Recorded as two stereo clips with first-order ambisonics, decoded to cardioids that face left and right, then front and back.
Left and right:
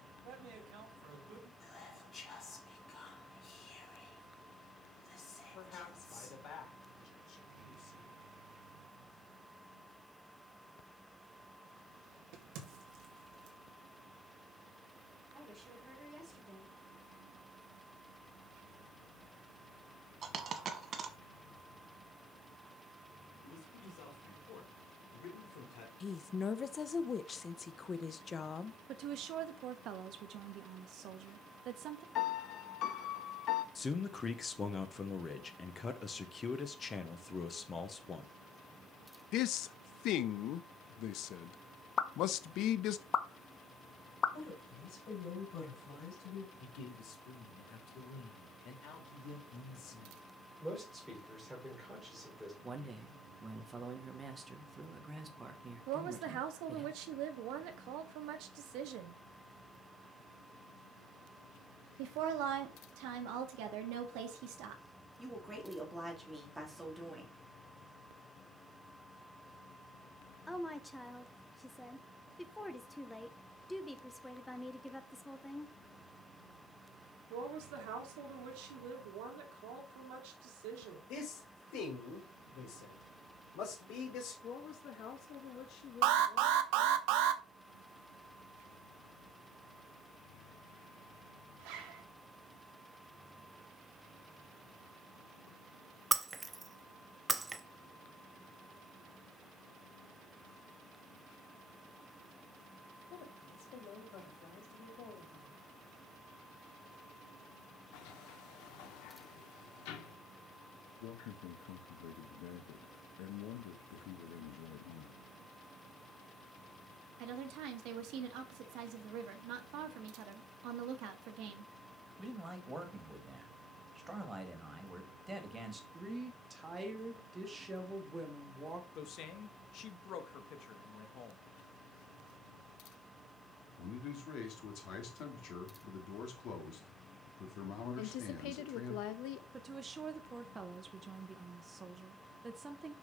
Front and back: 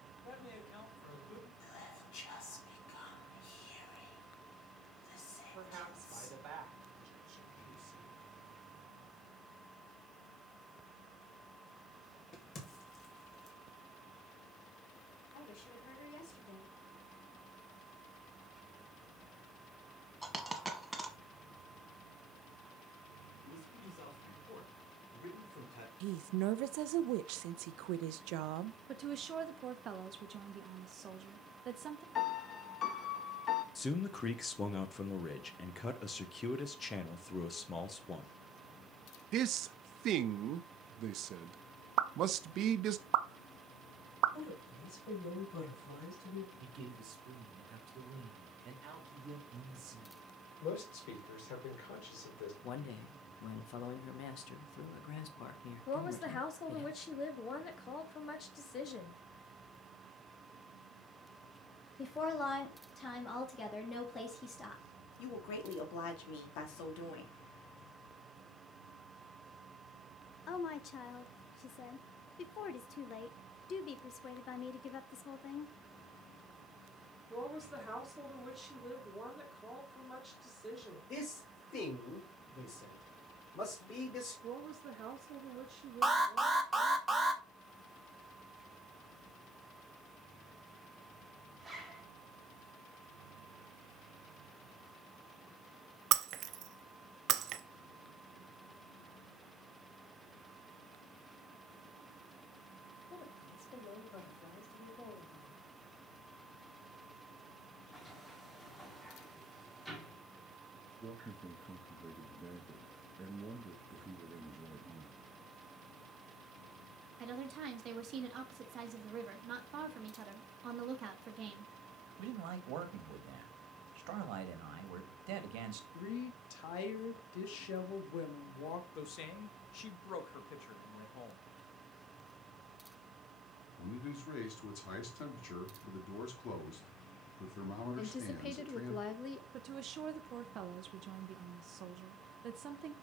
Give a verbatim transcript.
That may account for a good... You have just begun hearing the sentence. Perhaps by the back. I wish you had heard her yesterday. He's nervous as a witch since he quit his job. But to assure the poor fellows rejoined the honest soldier that something... Soon the creek swung out from the ridge and cut a circuitous channel through a small swamp. This thing, they said, must be dis... What a place for young butterflies to live. He gave the spring after the rain, and out he went unseen. Most speakers have been conscious of this. One day, when following her master through a grass park near... Nor was the household in which she lived one that called for much decision. Before a long time altogether, no place he stopped. You will greatly oblige me by so doing. Oh, my child, she said, before it is too late, do be persuaded by me to give up this whole thing. Nor was the household in which she lived one that called for much decision. This thing, they said, must be this. Nor was the household in which she lived one... Washington contemplated Vantage and wondered if he would enjoy it. At other times, they were seen at opposite sides of the river, not far from each other, on the lookout for game. We didn't like working with them. Starlight and I were dead against... Three tired, disheveled women walked... Though saying, she broke her pitcher and went home. When it is raised to its highest temperature, with the doors closed, the thermometer anticipated with lively, but to assure the poor fellows rejoined the honest soldier that something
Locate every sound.
0.2 s a man speaking: 55° right, 3 m
1.6 s whispering: 20° left, 2 m
5.5 s a woman speaking: 130° left, 2 m
12.3 s a crack: 60° right, 1.9 m
15.3 s a woman speaking: 10° right, 4.5 m
20.2 s a dropped coin: 95° right, 1.1 m
23.4 s a man speaking: 60° left, 3.5 m
26.0 s a woman speaking: 160° left, 0.6 m
28.9 s a woman speaking: 125° right, 1.0 m
32.1 s a piano: 55° left, 0.6 m
33.8 s a man speaking: 45° left, 0.8 m
39.3 s a man speaking: 130° left, 0.6 m
42.0 s a pop: 155° left, 0.7 m
44.3 s a woman speaking: 55° left, 4.5 m
46.6 s a man speaking: 130° left, 2 m
50.6 s a man speaking: 5° right, 4 m
52.6 s a man speaking: 15° right, 1.2 m
55.9 s a woman speaking: 60° right, 1.3 m
62.0 s a woman speaking: 70° right, 1.9 m
65.2 s a woman speaking: 5° right, 1.8 m
70.5 s a woman speaking: 10° left, 0.7 m
77.3 s a woman speaking: 85° right, 2.5 m
81.1 s a man speaking: 60° left, 4 m
84.4 s a woman speaking: 130° left, 1.4 m
86.0 s an alarm: 95° right, 1.0 m
91.6 s a zipper: 95° right, 1.9 m
96.1 s breaking glass: 165° right, 0.6 m
103.1 s a woman speaking: 50° left, 4 m
107.9 s a sliding door: 90° left, 1.4 m
111.0 s a man speaking: 100° left, 0.9 m
117.2 s a woman speaking: 125° right, 1.1 m
122.2 s a man speaking: 170° right, 1.3 m
125.9 s a woman speaking: 10° right, 1.4 m
128.9 s a man speaking: 40° left, 1.1 m
133.8 s a man speaking: 45° left, 2.5 m
138.0 s a woman speaking: 65° left, 0.9 m
139.5 s a woman speaking: 155° right, 0.8 m